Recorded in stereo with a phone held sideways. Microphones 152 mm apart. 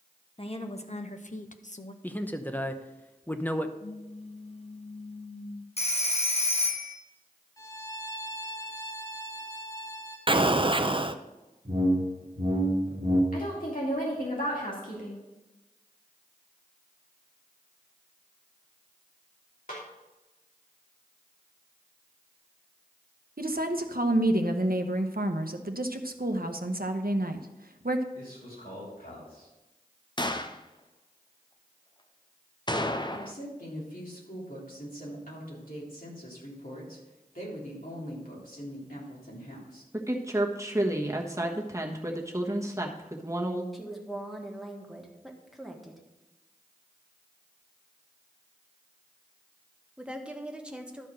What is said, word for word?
Diana was on her feet, so he hinted that I would know what... I don't think I knew anything about housekeeping. He decided to call a meeting of the neighboring farmers at the district schoolhouse on Saturday night, where... This was called Palace. Excepting a few school books and some out-of-date census reports, they were the only books in the Appleton house. Cricket chirped shrilly outside the tent where the children slept with one old... She was wan and languid, but collected. Without giving it a chance to...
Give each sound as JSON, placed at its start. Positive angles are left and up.
{"t": 0.4, "sound": "a woman speaking", "side_deg": 40, "distance_m": 1.2}
{"t": 2.0, "sound": "a man speaking", "side_deg": 10, "distance_m": 0.8}
{"t": 3.8, "sound": "a pop", "side_deg": 40, "distance_m": 0.5}
{"t": 5.8, "sound": "a phone ringing", "side_deg": 45, "distance_m": 1.1}
{"t": 7.6, "sound": "a violin", "side_deg": 25, "distance_m": 3.0}
{"t": 10.3, "sound": "an explosion", "side_deg": -35, "distance_m": 0.5}
{"t": 11.7, "sound": "a whoosh", "side_deg": -45, "distance_m": 1.4}
{"t": 13.3, "sound": "a woman speaking", "side_deg": 65, "distance_m": 2.5}
{"t": 19.7, "sound": "a snare drum", "side_deg": 65, "distance_m": 3.0}
{"t": 23.4, "sound": "a woman speaking", "side_deg": -75, "distance_m": 0.8}
{"t": 28.1, "sound": "a man speaking", "side_deg": 85, "distance_m": 5.5}
{"t": 30.2, "sound": "a gunshot", "side_deg": 30, "distance_m": 0.6}
{"t": 33.1, "sound": "a woman speaking", "side_deg": 70, "distance_m": 3.5}
{"t": 39.9, "sound": "a woman speaking", "side_deg": -20, "distance_m": 1.3}
{"t": 43.7, "sound": "a woman speaking", "side_deg": 0, "distance_m": 1.5}
{"t": 50.0, "sound": "a woman speaking", "side_deg": -5, "distance_m": 1.1}